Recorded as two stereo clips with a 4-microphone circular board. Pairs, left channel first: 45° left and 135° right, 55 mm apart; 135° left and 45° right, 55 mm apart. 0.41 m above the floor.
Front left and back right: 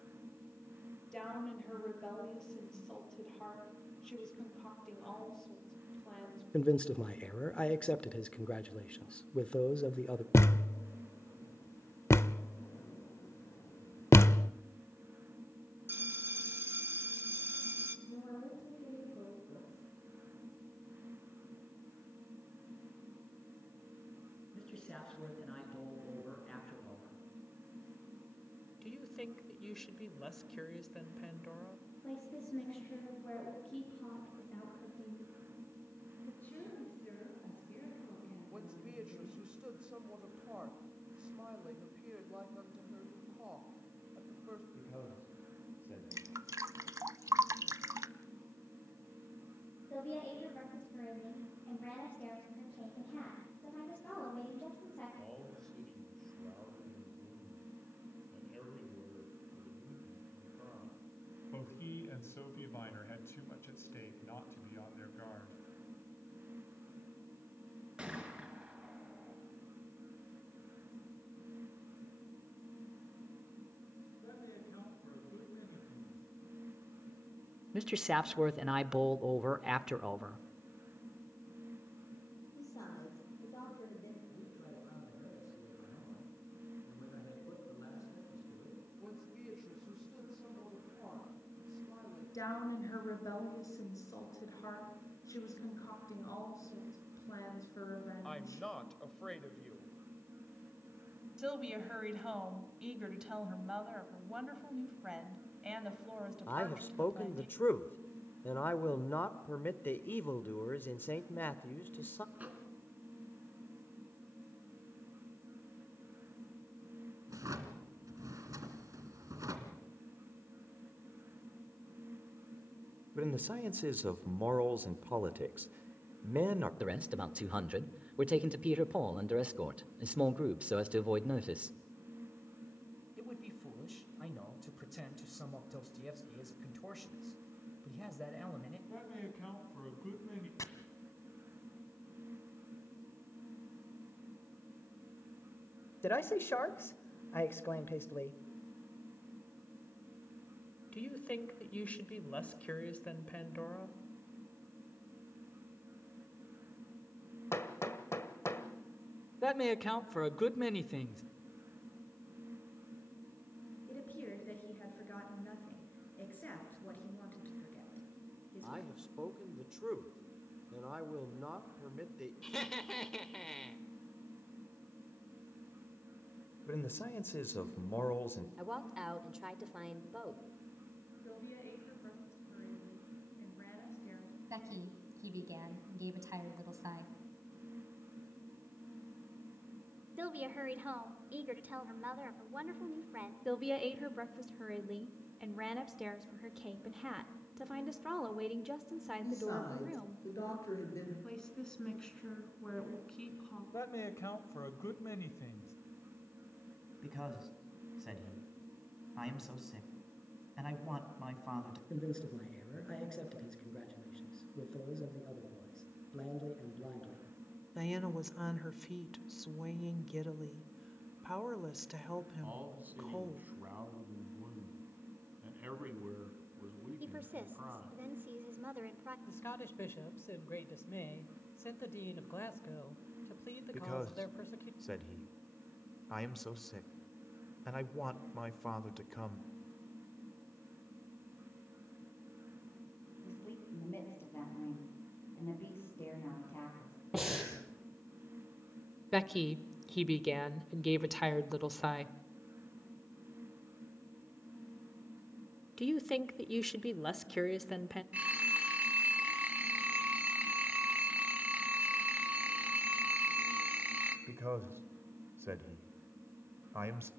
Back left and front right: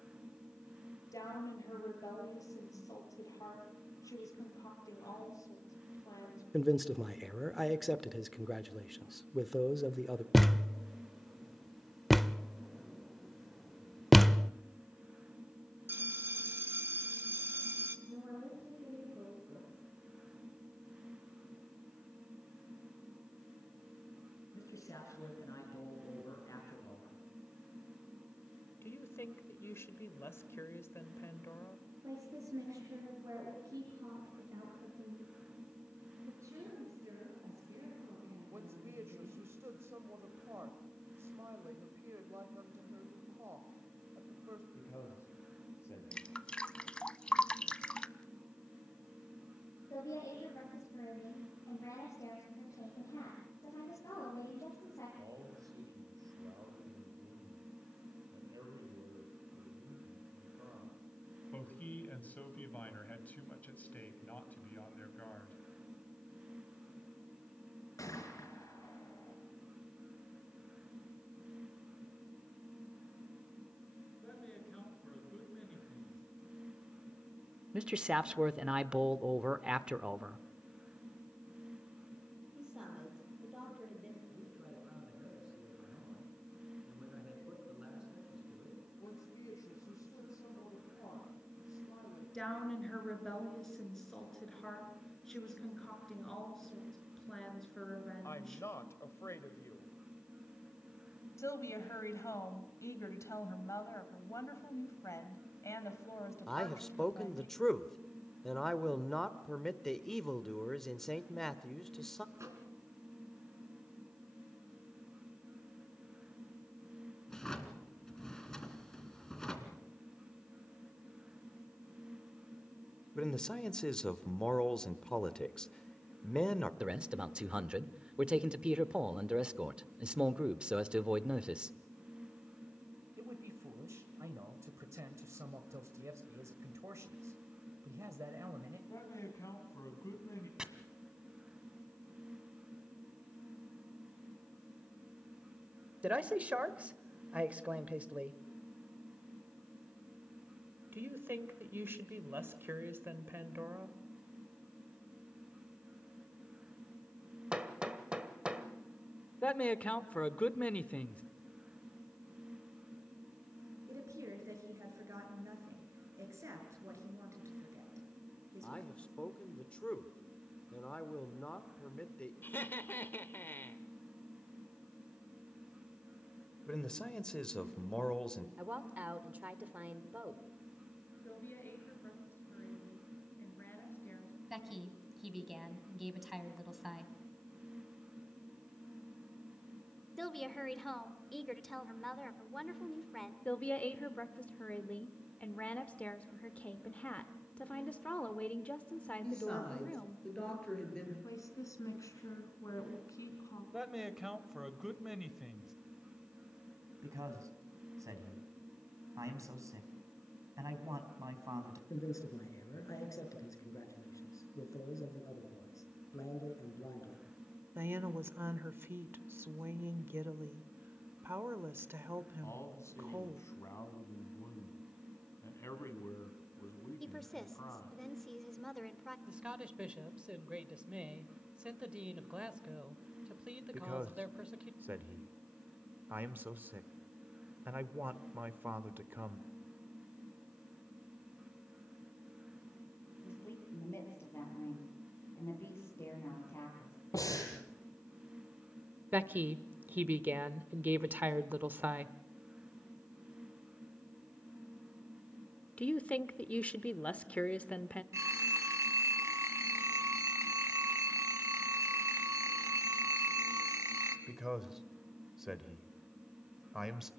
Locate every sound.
1.1 s a woman speaking: 120° left, 8.5 m
6.5 s a man speaking: 45° left, 0.9 m
10.3 s a thud: 50° left, 0.5 m
15.9 s a bell: 90° right, 1.4 m
18.1 s a woman speaking: 15° left, 7.5 m
24.5 s a man speaking: 120° left, 6 m
28.8 s a woman speaking: 125° left, 1.4 m
32.0 s a woman speaking: 15° right, 7 m
36.2 s a woman speaking: 15° right, 8 m
38.5 s a woman speaking: 70° right, 1.8 m
44.7 s a man speaking: 90° left, 8 m
46.1 s dripping: 155° right, 0.6 m
49.9 s a woman speaking: 105° left, 8 m
55.2 s a man speaking: 40° right, 8.5 m
61.5 s a man speaking: 75° left, 2.5 m
68.0 s a gunshot: 150° left, 5.5 m
74.2 s a man speaking: 55° left, 6.5 m
77.7 s a man speaking: 80° right, 0.8 m
82.5 s a woman speaking: 30° left, 9 m
84.3 s a man speaking: 30° left, 5 m
89.0 s a woman speaking: 125° left, 8.5 m
92.3 s a woman speaking: 50° left, 6 m
98.2 s a woman speaking: 125° left, 1.6 m
101.4 s a woman speaking: 145° left, 3 m
106.5 s a man speaking: 55° left, 0.9 m
112.3 s a microwave: 75° right, 3 m
117.3 s a drawer: 145° right, 2.5 m
123.2 s a man speaking: 160° right, 1.0 m
126.8 s a man speaking: 100° right, 0.8 m
133.2 s a man speaking: 45° right, 1.6 m
138.9 s a man speaking: 120° left, 4 m
140.6 s chopping: 30° left, 1.6 m
146.0 s a man speaking: 15° left, 1.1 m
150.9 s a woman speaking: 15° right, 1.7 m
157.5 s hammering: 25° left, 1.7 m
159.4 s a man speaking: 125° left, 1.0 m
163.9 s a woman speaking: 15° right, 6 m
168.6 s a man speaking: 165° left, 1.2 m
172.4 s laughter: 120° left, 1.0 m
176.7 s a man speaking: 65° left, 1.6 m
178.6 s a woman speaking: 70° right, 1.4 m
181.2 s a woman speaking: 80° left, 6 m
184.5 s a woman speaking: 130° right, 3 m
190.2 s a woman speaking: 145° right, 1.4 m
193.4 s a woman speaking: 150° left, 0.9 m
199.2 s a woman speaking: 60° left, 8 m
201.2 s a woman speaking: 120° left, 4 m
203.7 s a man speaking: 35° left, 1.5 m
207.0 s a man speaking: 55° right, 4 m
211.9 s a man speaking: 120° left, 5 m
217.8 s a woman speaking: 55° right, 1.0 m
222.4 s a man speaking: 165° left, 3.5 m
227.0 s a woman speaking: 145° right, 1.1 m
229.3 s a man speaking: 20° left, 1.3 m
233.7 s a man speaking: 40° right, 1.0 m
243.2 s a woman speaking: 90° left, 9 m
247.1 s breathing: 135° left, 6.5 m
249.1 s a woman speaking: 45° right, 0.9 m
255.8 s a woman speaking: 125° left, 0.9 m
258.1 s a phone ringing: 75° right, 1.6 m
264.3 s a man speaking: 125° right, 1.7 m